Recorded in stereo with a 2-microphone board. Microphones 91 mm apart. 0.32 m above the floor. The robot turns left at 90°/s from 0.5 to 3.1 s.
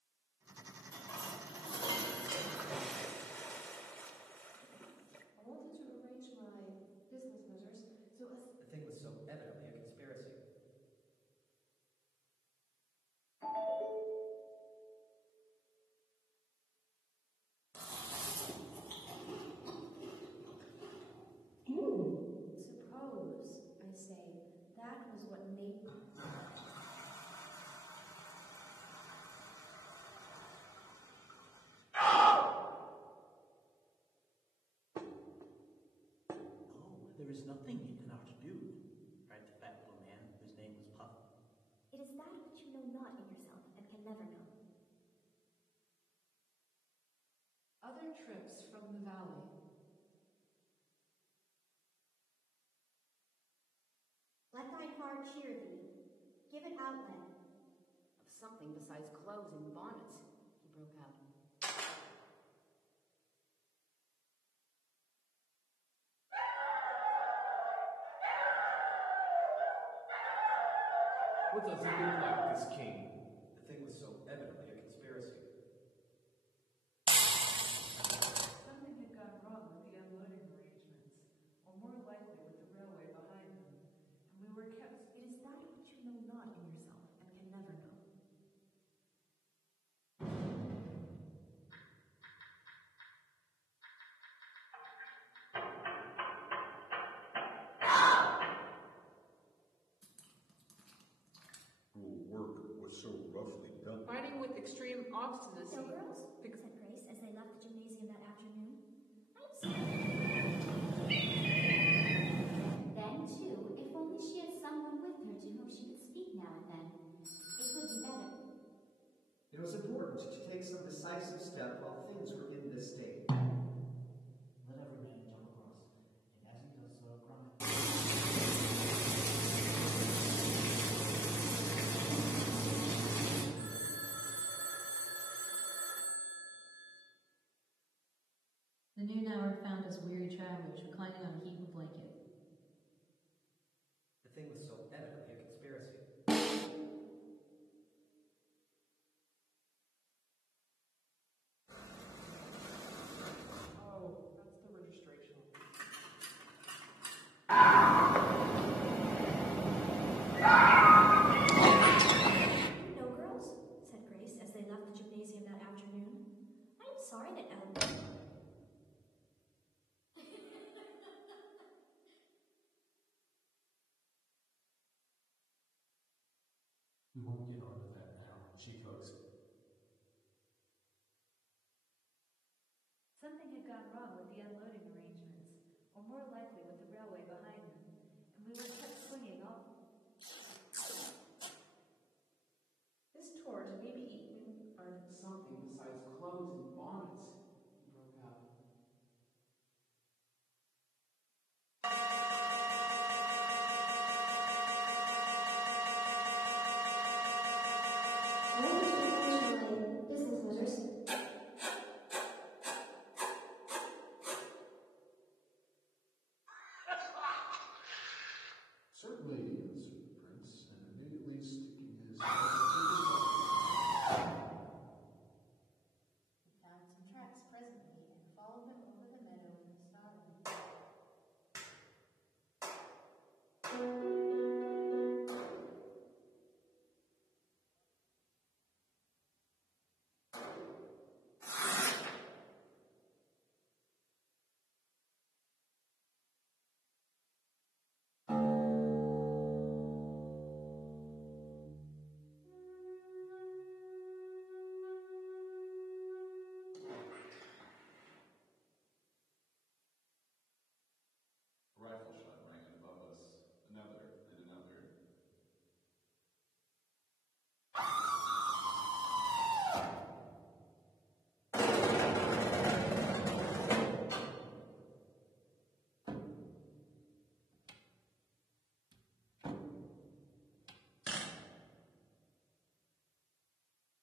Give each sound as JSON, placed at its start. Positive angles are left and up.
{"t": 0.9, "sound": "dishes clattering", "azimuth_deg": 160, "distance_m": 2.0}
{"t": 2.2, "sound": "a splash", "azimuth_deg": -130, "distance_m": 0.8}
{"t": 5.4, "sound": "a woman speaking", "side_deg": 35, "distance_m": 2.5}
{"t": 8.6, "sound": "a man speaking", "side_deg": -30, "distance_m": 1.8}
{"t": 13.4, "sound": "a ringtone", "side_deg": 30, "distance_m": 2.0}
{"t": 17.7, "sound": "chewing", "side_deg": 20, "distance_m": 2.5}
{"t": 22.6, "sound": "a woman speaking", "side_deg": 20, "distance_m": 1.9}
{"t": 25.9, "sound": "a toilet flushing", "side_deg": 35, "distance_m": 1.3}
{"t": 31.9, "sound": "a scream", "side_deg": 10, "distance_m": 1.1}
{"t": 35.0, "sound": "dishes clattering", "side_deg": -35, "distance_m": 0.7}
{"t": 36.7, "sound": "a man speaking", "side_deg": -5, "distance_m": 1.0}
{"t": 41.9, "sound": "a woman speaking", "side_deg": 25, "distance_m": 1.0}
{"t": 47.8, "sound": "a woman speaking", "side_deg": -15, "distance_m": 3.0}
{"t": 54.5, "sound": "a woman speaking", "side_deg": -35, "distance_m": 1.2}
{"t": 58.2, "sound": "a woman speaking", "side_deg": -15, "distance_m": 1.0}
{"t": 61.6, "sound": "a camera shutter", "side_deg": 15, "distance_m": 1.5}
{"t": 66.3, "sound": "a dog barking", "side_deg": -60, "distance_m": 1.3}
{"t": 71.5, "sound": "a man speaking", "side_deg": -10, "distance_m": 1.0}
{"t": 73.6, "sound": "a man speaking", "side_deg": -25, "distance_m": 1.6}
{"t": 77.1, "sound": "frying", "side_deg": -75, "distance_m": 0.5}
{"t": 78.6, "sound": "a woman speaking", "side_deg": 15, "distance_m": 2.5}
{"t": 85.2, "sound": "a woman speaking", "side_deg": -25, "distance_m": 1.5}
{"t": 90.2, "sound": "an explosion", "side_deg": -5, "distance_m": 3.0}
{"t": 91.7, "sound": "typing on a keyboard", "side_deg": 45, "distance_m": 2.0}
{"t": 94.7, "sound": "hammering", "side_deg": -40, "distance_m": 2.5}
{"t": 97.8, "sound": "a scream", "side_deg": 35, "distance_m": 2.5}
{"t": 100.0, "sound": "dripping", "side_deg": 0, "distance_m": 1.6}
{"t": 101.9, "sound": "a man speaking", "side_deg": 35, "distance_m": 1.0}
{"t": 104.1, "sound": "a woman speaking", "side_deg": -20, "distance_m": 0.9}
{"t": 105.6, "sound": "a woman speaking", "side_deg": -25, "distance_m": 1.5}
{"t": 109.6, "sound": "a bird", "side_deg": -5, "distance_m": 1.5}
{"t": 112.9, "sound": "a woman speaking", "side_deg": 25, "distance_m": 2.5}
{"t": 117.2, "sound": "a doorbell", "side_deg": 10, "distance_m": 3.0}
{"t": 119.5, "sound": "a man speaking", "side_deg": 65, "distance_m": 3.5}
{"t": 123.3, "sound": "a snare drum", "side_deg": 60, "distance_m": 1.2}
{"t": 124.6, "sound": "a man speaking", "side_deg": 60, "distance_m": 2.5}
{"t": 127.6, "sound": "boiling", "side_deg": 25, "distance_m": 1.8}
{"t": 133.6, "sound": "a phone ringing", "side_deg": -30, "distance_m": 3.0}
{"t": 139.0, "sound": "a woman speaking", "side_deg": -50, "distance_m": 2.0}
{"t": 144.2, "sound": "a man speaking", "side_deg": -25, "distance_m": 2.0}
{"t": 146.3, "sound": "a snare drum", "side_deg": 0, "distance_m": 0.5}
{"t": 151.7, "sound": "breathing", "side_deg": 40, "distance_m": 1.3}
{"t": 153.8, "sound": "a woman speaking", "side_deg": -45, "distance_m": 1.9}
{"t": 155.5, "sound": "a dropped coin", "side_deg": -45, "distance_m": 1.7}
{"t": 157.5, "sound": "a scream", "side_deg": 15, "distance_m": 1.4}
{"t": 161.5, "sound": "a squeak", "side_deg": 60, "distance_m": 0.5}
{"t": 162.8, "sound": "a woman speaking", "side_deg": 10, "distance_m": 1.6}
{"t": 167.8, "sound": "a door slam", "side_deg": -10, "distance_m": 0.8}
{"t": 170.2, "sound": "a giggle", "side_deg": 55, "distance_m": 2.5}
{"t": 177.1, "sound": "a man speaking", "side_deg": 60, "distance_m": 2.0}
{"t": 183.2, "sound": "a woman speaking", "side_deg": -10, "distance_m": 2.5}
{"t": 188.5, "sound": "tape being pulled", "side_deg": 65, "distance_m": 0.7}
{"t": 193.1, "sound": "a woman speaking", "side_deg": 20, "distance_m": 1.9}
{"t": 195.1, "sound": "a woman speaking", "side_deg": 15, "distance_m": 2.0}
{"t": 201.8, "sound": "an alarm", "side_deg": -25, "distance_m": 0.7}
{"t": 208.5, "sound": "a woman speaking", "side_deg": 55, "distance_m": 2.0}
{"t": 211.1, "sound": "writing", "side_deg": -5, "distance_m": 2.0}
{"t": 216.5, "sound": "a cough", "side_deg": -20, "distance_m": 0.9}
{"t": 218.9, "sound": "a man speaking", "side_deg": 50, "distance_m": 2.0}
{"t": 222.2, "sound": "a scream", "side_deg": 55, "distance_m": 3.5}
{"t": 226.4, "sound": "a woman speaking", "side_deg": 55, "distance_m": 2.0}
{"t": 230.4, "sound": "a clap", "side_deg": -35, "distance_m": 1.5}
{"t": 233.7, "sound": "a piano", "side_deg": 80, "distance_m": 2.0}
{"t": 235.3, "sound": "a gunshot", "side_deg": 45, "distance_m": 1.1}
{"t": 241.4, "sound": "tearing paper", "side_deg": 25, "distance_m": 1.2}
{"t": 248.3, "sound": "a guitar", "side_deg": -10, "distance_m": 2.0}
{"t": 252.4, "sound": "a flute", "side_deg": -35, "distance_m": 3.0}
{"t": 256.7, "sound": "a squeak", "side_deg": -35, "distance_m": 2.5}
{"t": 261.8, "sound": "a man speaking", "side_deg": 55, "distance_m": 2.5}
{"t": 267.8, "sound": "a scream", "side_deg": -55, "distance_m": 1.6}
{"t": 271.5, "sound": "a rattle", "side_deg": 30, "distance_m": 1.3}
{"t": 276.1, "sound": "a cupboard door", "side_deg": -55, "distance_m": 0.6}
{"t": 281.1, "sound": "a camera shutter", "side_deg": 10, "distance_m": 1.9}